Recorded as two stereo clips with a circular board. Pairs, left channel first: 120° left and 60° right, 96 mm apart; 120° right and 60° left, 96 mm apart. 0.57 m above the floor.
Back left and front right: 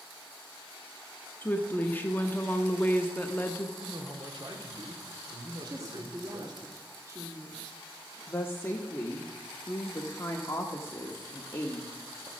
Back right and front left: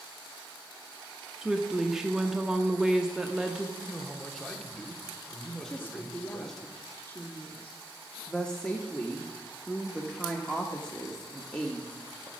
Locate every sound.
1.4 s a woman speaking: 135° left, 0.6 m
3.8 s a man speaking: 35° right, 1.2 m
5.7 s a woman speaking: 70° right, 0.9 m
8.3 s a woman speaking: 165° left, 0.8 m